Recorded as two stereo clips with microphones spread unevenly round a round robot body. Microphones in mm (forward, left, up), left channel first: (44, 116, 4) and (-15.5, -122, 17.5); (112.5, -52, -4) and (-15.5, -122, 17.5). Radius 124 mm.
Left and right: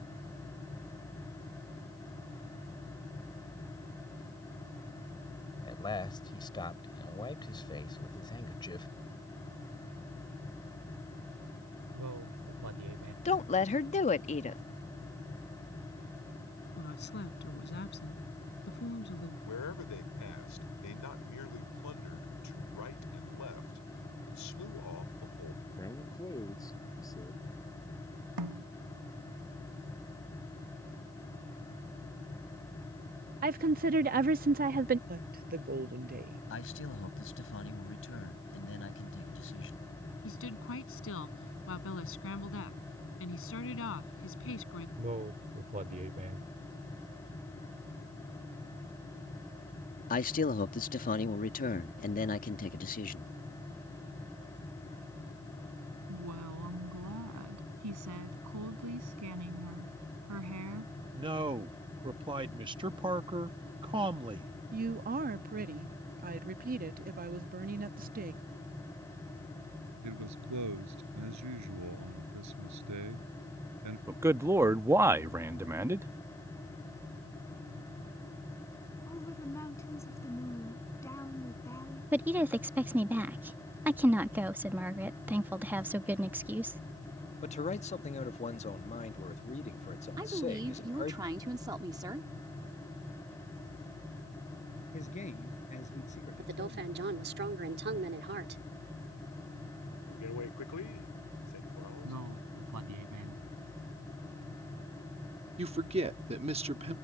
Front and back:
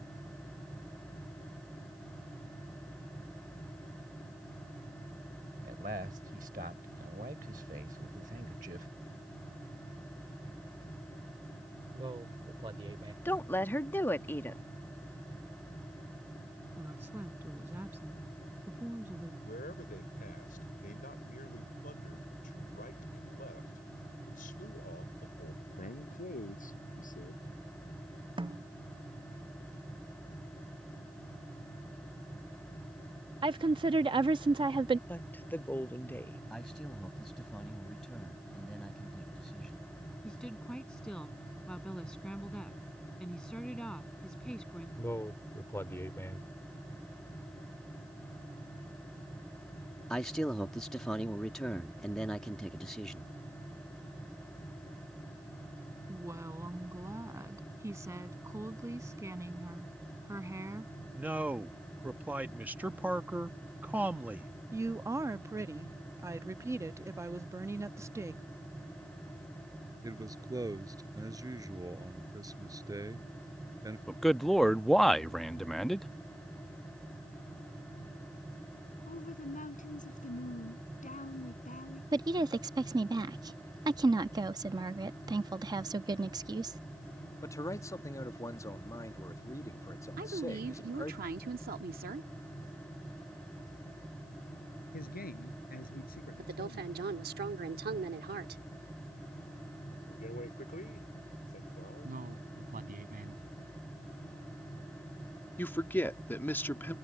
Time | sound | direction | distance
5.6 | a man speaking | 150° left | ?
11.9 | a man speaking | 95° right | ?
13.2 | a woman speaking | 75° left | ?
16.8 | a woman speaking | 125° left | ?
19.4 | a man speaking | 70° left | ?
25.8 | a man speaking | straight ahead | ?
28.4 | a snare drum | 95° right | ?
33.4 | a woman speaking | 110° right | ?
35.1 | a woman speaking | 50° right | ?
36.5 | a man speaking | 120° left | ?
40.2 | a woman speaking | 115° left | ?
45.0 | a man speaking | 45° right | ?
50.1 | a man speaking | 105° left | ?
56.1 | a woman speaking | 80° right | ?
61.1 | a man speaking | 65° right | ?
64.7 | a woman speaking | 80° right | ?
70.0 | a man speaking | 85° right | ?
74.1 | a man speaking | 35° right | ?
79.1 | a woman speaking | 5° right | ?
82.1 | a woman speaking | straight behind | ?
87.4 | a man speaking | 55° left | ?
90.2 | a woman speaking | straight behind | ?
94.9 | a man speaking | 15° left | ?
96.4 | a woman speaking | 155° right | ?
100.1 | a man speaking | 65° left | ?
102.0 | a man speaking | 130° right | ?
105.6 | a man speaking | 40° right | ?